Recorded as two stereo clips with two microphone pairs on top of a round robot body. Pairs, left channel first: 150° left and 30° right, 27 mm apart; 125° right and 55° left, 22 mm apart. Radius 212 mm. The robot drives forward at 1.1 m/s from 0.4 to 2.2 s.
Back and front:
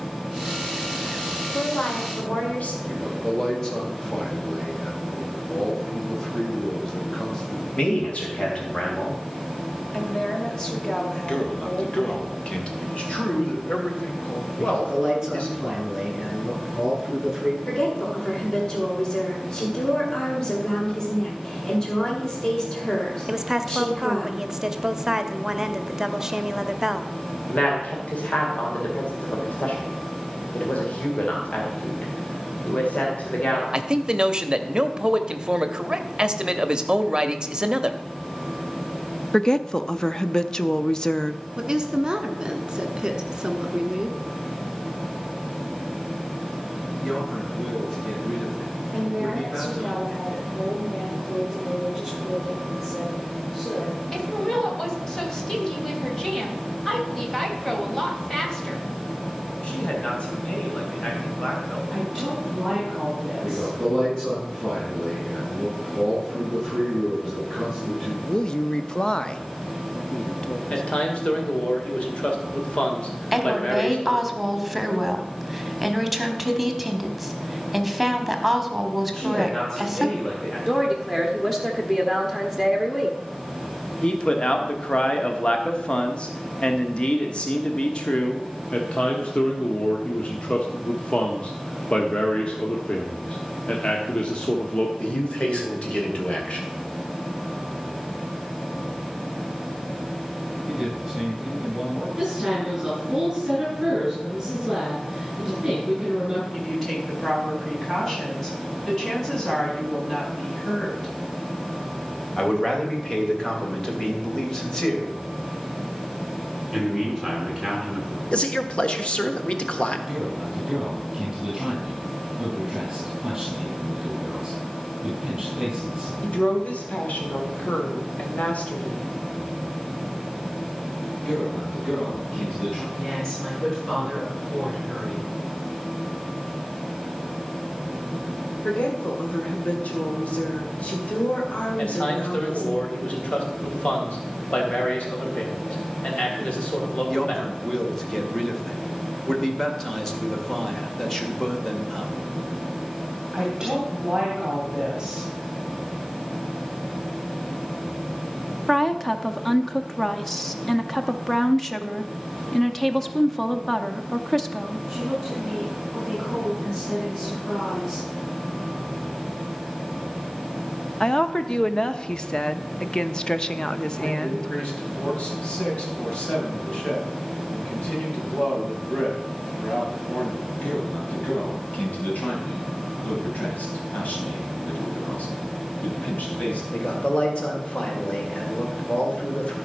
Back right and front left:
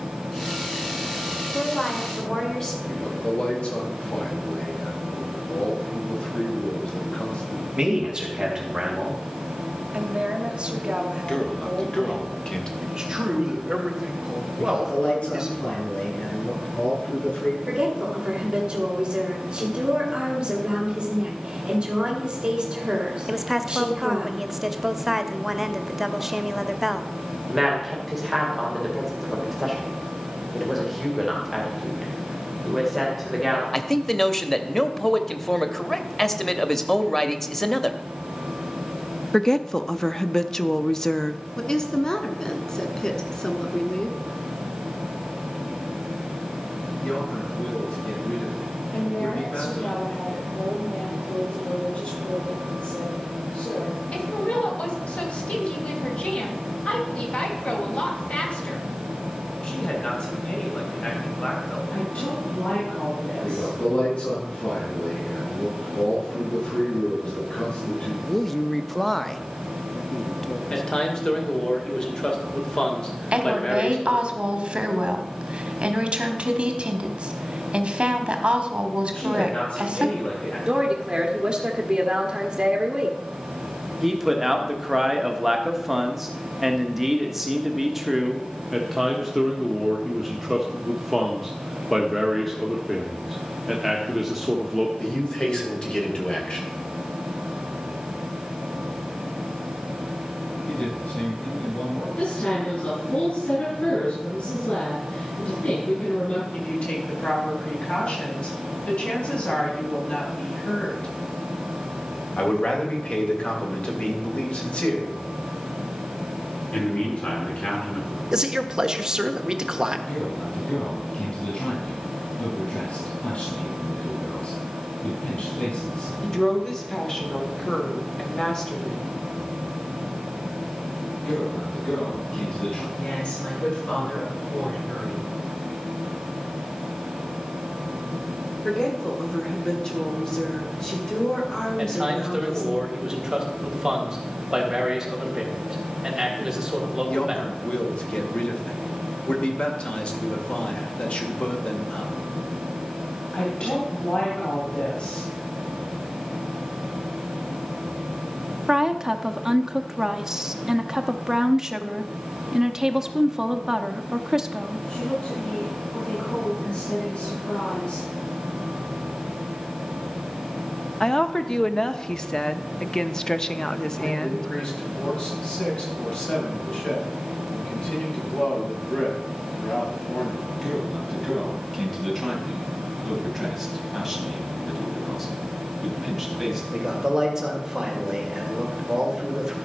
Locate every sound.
1.5 s a woman speaking: 165° left, 2.5 m; by 2.8 s 170° left, 3 m
2.9 s a man speaking: 140° right, 3.5 m
7.8 s a man speaking: 110° left, 3 m
9.9 s a woman speaking: 90° left, 2.0 m
11.3 s a man speaking: 170° right, 2.5 m
12.8 s a man speaking: 120° left, 3 m
14.6 s a man speaking: 100° right, 5.5 m
17.7 s a woman speaking: 95° left, 2.5 m
23.3 s a woman speaking: 5° left, 1.2 m
27.5 s a woman speaking: 145° left, 2 m
33.7 s a man speaking: 45° right, 1.2 m
39.3 s a woman speaking: 175° right, 0.8 m
41.6 s a woman speaking: 70° right, 1.8 m
47.0 s a man speaking: 130° right, 6 m
48.9 s a woman speaking: 125° right, 7 m
54.1 s a woman speaking: 140° right, 2.5 m
59.6 s a man speaking: 165° right, 3.5 m
61.9 s a woman speaking: 130° right, 5 m
63.4 s a man speaking: 130° right, 6 m
68.2 s a man speaking: 155° left, 0.8 m
70.7 s a man speaking: 170° right, 2.5 m
73.3 s a woman speaking: 55° left, 1.8 m
79.1 s a man speaking: 135° right, 2.5 m
80.7 s a woman speaking: 75° left, 1.7 m
84.0 s a man speaking: 125° left, 1.7 m
88.7 s a man speaking: 140° left, 1.7 m
95.0 s a man speaking: 170° right, 3.5 m
100.7 s a man speaking: 110° right, 6 m
102.2 s a woman speaking: 100° right, 5.5 m
106.5 s a woman speaking: 135° right, 5 m
112.4 s a man speaking: 145° right, 3 m
116.7 s a man speaking: 120° right, 6.5 m
118.3 s a man speaking: 110° left, 1.3 m
120.1 s a man speaking: 95° right, 4.5 m
126.2 s a woman speaking: 175° left, 2.5 m
131.2 s a man speaking: 145° right, 4 m
132.9 s a woman speaking: 140° right, 6 m
138.7 s a woman speaking: 175° left, 2 m
141.8 s a man speaking: 120° left, 3 m
147.1 s a man speaking: 135° right, 2.5 m
153.3 s a woman speaking: 95° right, 3 m
158.7 s a woman speaking: 75° left, 1.1 m
164.9 s a woman speaking: 125° right, 5 m
171.0 s a woman speaking: 170° right, 0.9 m
173.9 s a man speaking: 160° right, 4 m
180.6 s a man speaking: 150° left, 3.5 m
186.7 s a man speaking: 115° left, 3 m